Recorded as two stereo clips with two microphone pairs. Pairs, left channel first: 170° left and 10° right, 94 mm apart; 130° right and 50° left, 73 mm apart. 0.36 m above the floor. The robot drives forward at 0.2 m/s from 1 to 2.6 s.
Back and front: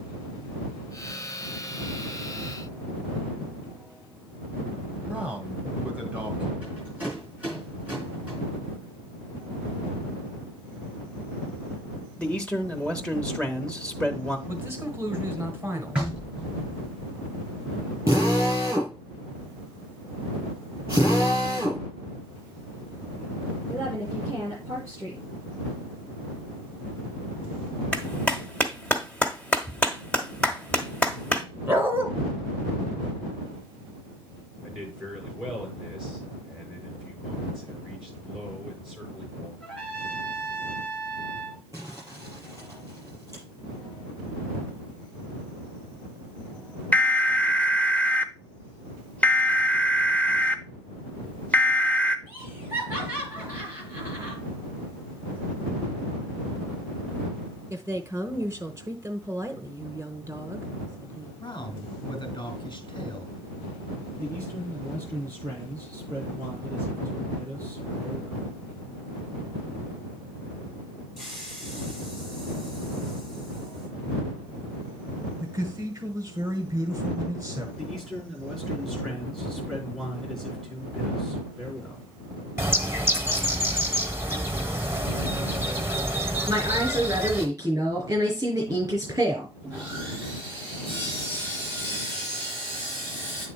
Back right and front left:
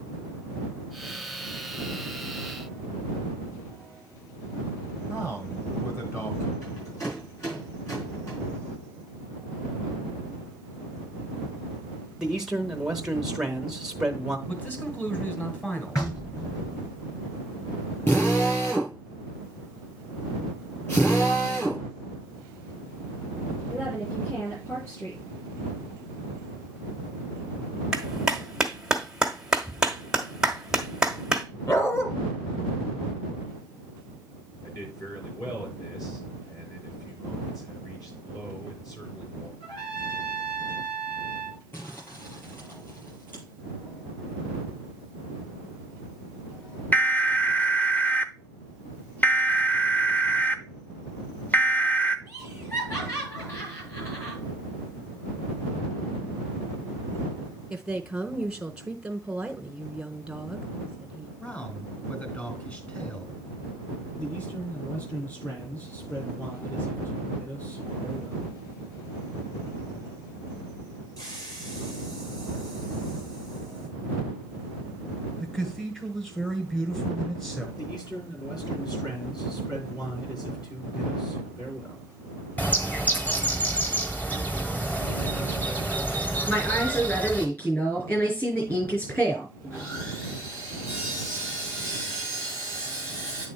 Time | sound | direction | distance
5.1 | a man speaking | 85° right | 1.8 m
6.6 | a rattle | 80° right | 5.5 m
12.2 | a man speaking | 120° left | 0.8 m
14.5 | a man speaking | 65° right | 1.5 m
15.9 | knocking | 90° right | 5.5 m
18.1 | a drill | 70° right | 6 m
23.7 | a woman speaking | 75° right | 6 m
27.9 | a clap | 120° left | 1.1 m
31.7 | a dog barking | 80° right | 1.6 m
34.6 | a man speaking | 95° right | 5 m
39.6 | a trumpet | 110° right | 3.5 m
41.7 | crumpling | 65° right | 6.5 m
46.9 | an alarm | 150° right | 0.6 m
52.3 | laughter | 80° right | 5.5 m
57.7 | a woman speaking | 15° right | 1.0 m
61.4 | a man speaking | 165° left | 1.9 m
64.2 | a man speaking | 65° right | 5.5 m
71.2 | a hiss | 95° right | 5.5 m
75.4 | a man speaking | 55° right | 1.7 m
77.8 | a man speaking | 105° right | 4 m
82.6 | a bird | 65° right | 1.0 m
86.5 | a woman speaking | 70° right | 5 m
89.6 | sawing | 75° right | 6 m